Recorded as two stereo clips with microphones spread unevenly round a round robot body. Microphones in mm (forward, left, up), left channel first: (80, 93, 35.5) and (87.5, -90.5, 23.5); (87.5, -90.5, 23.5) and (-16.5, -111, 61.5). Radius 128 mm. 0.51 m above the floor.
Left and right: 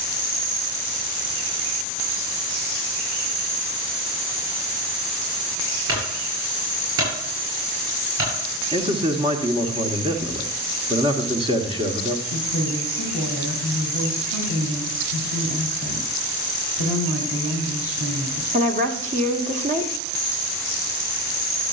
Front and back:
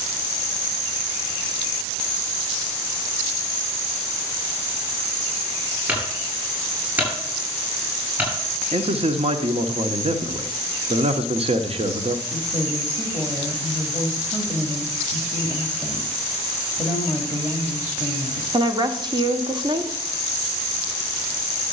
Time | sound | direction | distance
5.9 | a clunk | 90° right | 8 m
8.7 | a man speaking | 135° right | 1.1 m
12.2 | a woman speaking | 90° right | 2.5 m
18.5 | a woman speaking | 115° right | 1.5 m